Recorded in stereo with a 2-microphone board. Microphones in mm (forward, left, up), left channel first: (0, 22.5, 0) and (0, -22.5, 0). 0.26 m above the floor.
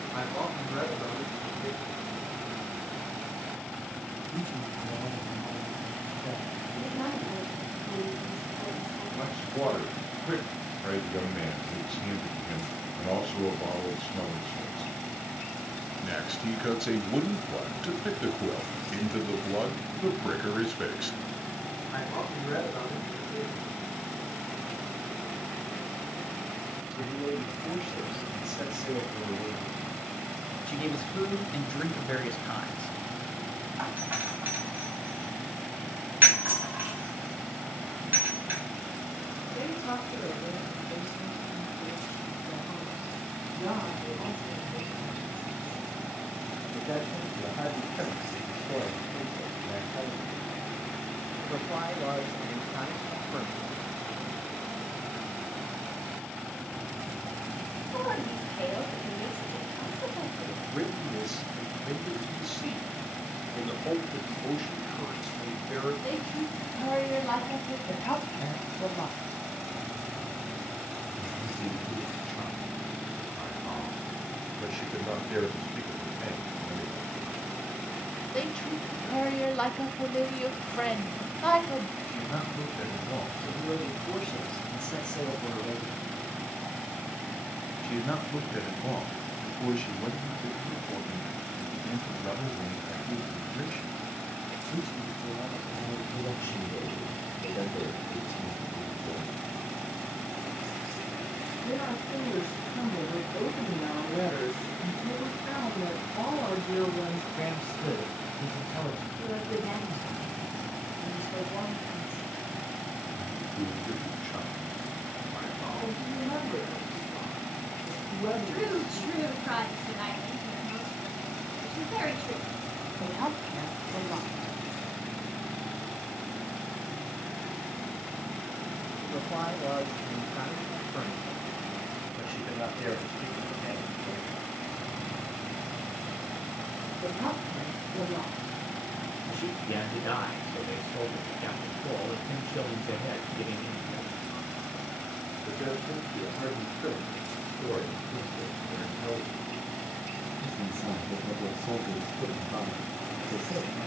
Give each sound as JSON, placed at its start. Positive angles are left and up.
{"t": 0.1, "sound": "a man speaking", "side_deg": -5, "distance_m": 2.5}
{"t": 4.3, "sound": "a man speaking", "side_deg": 40, "distance_m": 1.4}
{"t": 6.8, "sound": "a woman speaking", "side_deg": 5, "distance_m": 2.0}
{"t": 9.1, "sound": "a man speaking", "side_deg": 10, "distance_m": 1.5}
{"t": 16.0, "sound": "a man speaking", "side_deg": -10, "distance_m": 1.0}
{"t": 21.9, "sound": "a man speaking", "side_deg": 45, "distance_m": 3.5}
{"t": 26.9, "sound": "a man speaking", "side_deg": -15, "distance_m": 1.9}
{"t": 30.7, "sound": "a man speaking", "side_deg": 25, "distance_m": 1.1}
{"t": 33.8, "sound": "a doorbell", "side_deg": -45, "distance_m": 3.0}
{"t": 39.5, "sound": "a woman speaking", "side_deg": 65, "distance_m": 2.5}
{"t": 43.5, "sound": "a woman speaking", "side_deg": -35, "distance_m": 3.0}
{"t": 46.7, "sound": "a man speaking", "side_deg": -10, "distance_m": 1.6}
{"t": 51.4, "sound": "a man speaking", "side_deg": -20, "distance_m": 0.9}
{"t": 57.9, "sound": "a woman speaking", "side_deg": 40, "distance_m": 1.5}
{"t": 60.4, "sound": "a man speaking", "side_deg": -10, "distance_m": 1.1}
{"t": 66.0, "sound": "a woman speaking", "side_deg": 25, "distance_m": 2.5}
{"t": 67.9, "sound": "a woman speaking", "side_deg": 45, "distance_m": 1.3}
{"t": 71.2, "sound": "a man speaking", "side_deg": 15, "distance_m": 2.0}
{"t": 74.6, "sound": "a man speaking", "side_deg": -5, "distance_m": 1.5}
{"t": 78.3, "sound": "a woman speaking", "side_deg": 15, "distance_m": 1.0}
{"t": 82.1, "sound": "a man speaking", "side_deg": 35, "distance_m": 1.7}
{"t": 83.4, "sound": "a man speaking", "side_deg": 20, "distance_m": 2.0}
{"t": 87.8, "sound": "a man speaking", "side_deg": 15, "distance_m": 1.4}
{"t": 94.7, "sound": "a man speaking", "side_deg": -10, "distance_m": 1.6}
{"t": 96.1, "sound": "a man speaking", "side_deg": 60, "distance_m": 4.5}
{"t": 101.6, "sound": "a woman speaking", "side_deg": 55, "distance_m": 3.0}
{"t": 107.3, "sound": "a man speaking", "side_deg": 30, "distance_m": 1.6}
{"t": 109.2, "sound": "a woman speaking", "side_deg": 60, "distance_m": 5.0}
{"t": 113.1, "sound": "a man speaking", "side_deg": 15, "distance_m": 3.5}
{"t": 115.8, "sound": "a woman speaking", "side_deg": 25, "distance_m": 2.5}
{"t": 118.5, "sound": "a woman speaking", "side_deg": -20, "distance_m": 2.5}
{"t": 123.0, "sound": "a woman speaking", "side_deg": -25, "distance_m": 1.6}
{"t": 129.0, "sound": "a man speaking", "side_deg": 15, "distance_m": 1.0}
{"t": 132.2, "sound": "a man speaking", "side_deg": -25, "distance_m": 2.5}
{"t": 137.0, "sound": "a woman speaking", "side_deg": -50, "distance_m": 3.0}
{"t": 139.3, "sound": "a man speaking", "side_deg": 60, "distance_m": 3.0}
{"t": 145.4, "sound": "a man speaking", "side_deg": 45, "distance_m": 3.5}
{"t": 150.4, "sound": "a man speaking", "side_deg": -50, "distance_m": 2.0}